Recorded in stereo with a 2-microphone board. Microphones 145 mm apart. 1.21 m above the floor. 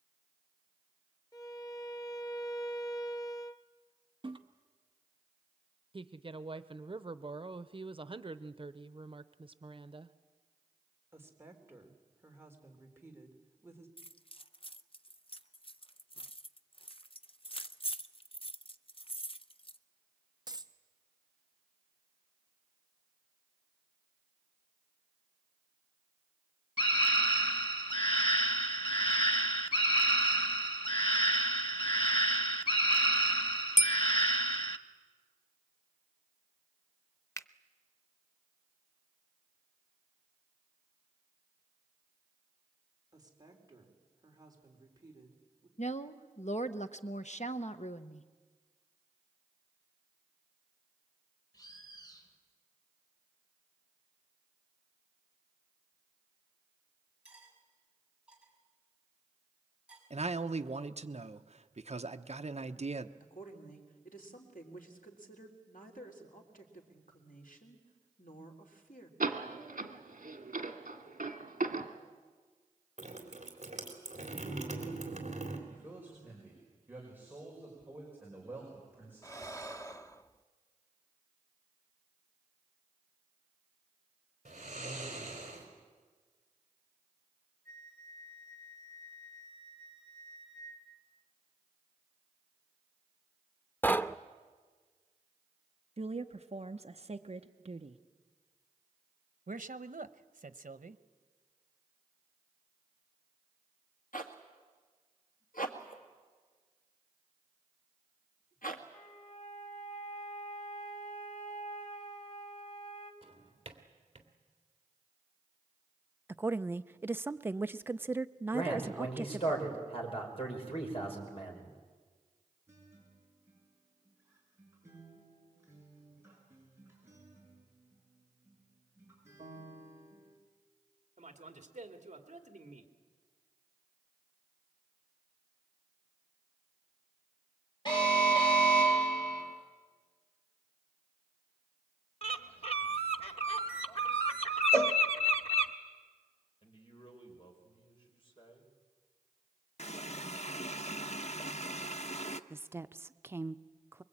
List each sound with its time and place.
1.3 s a violin: 25° left (ahead or behind), 0.7 m
4.2 s a toilet flushing: 35° right (ahead or behind), 1.0 m
5.9 s a woman speaking: 40° right (ahead or behind), 0.8 m
11.1 s a woman speaking: 15° right (ahead or behind), 3 m
14.0 s keys jangling: 40° left (ahead or behind), 0.6 m
20.5 s a dropped coin: 30° right (ahead or behind), 0.7 m
26.8 s a scream: 40° left (ahead or behind), 1.2 m
33.8 s a bell: 55° left (ahead or behind), 0.5 m
37.4 s a finger snap: 20° left (ahead or behind), 0.7 m
43.1 s a woman speaking: 30° right (ahead or behind), 4.5 m
45.8 s a woman speaking: 55° left (ahead or behind), 1.0 m
51.5 s a bird: 30° left (ahead or behind), 2.5 m
57.2 s cutlery clinking: 10° right (ahead or behind), 5 m
60.1 s a man speaking: 50° right (ahead or behind), 1.0 m
63.2 s a woman speaking: 75° left (ahead or behind), 3.5 m
69.2 s a door slam: 75° right (ahead or behind), 1.8 m
73.0 s dripping: 55° right (ahead or behind), 3.5 m
75.7 s a man speaking: 15° right (ahead or behind), 5.5 m
79.2 s breathing: 25° left (ahead or behind), 0.7 m
84.5 s snoring: 55° right (ahead or behind), 5 m
87.7 s a flute: 75° left (ahead or behind), 4.5 m
93.8 s knocking: 15° left (ahead or behind), 0.6 m
96.0 s a woman speaking: 50° right (ahead or behind), 0.8 m
99.5 s a man speaking: 75° right (ahead or behind), 0.8 m
104.1 s a zipper: 75° left (ahead or behind), 2.0 m
108.9 s a flute: 65° left (ahead or behind), 3.5 m
113.2 s a drawer: 45° right (ahead or behind), 2 m
116.3 s a woman speaking: 15° right (ahead or behind), 0.5 m
118.5 s a man speaking: 45° left (ahead or behind), 5.5 m
122.7 s a guitar: 20° right (ahead or behind), 8 m
129.4 s a piano: 70° right (ahead or behind), 1.3 m
131.2 s a man speaking: 55° right (ahead or behind), 2.5 m
137.8 s an alarm: 35° left (ahead or behind), 6.5 m
142.2 s a bird: 45° left (ahead or behind), 1.2 m
144.7 s a cowbell: 20° right (ahead or behind), 1.2 m
146.6 s a man speaking: 40° left (ahead or behind), 4.5 m
149.8 s a running tap: 55° left (ahead or behind), 0.7 m
152.5 s a woman speaking: 15° right (ahead or behind), 0.6 m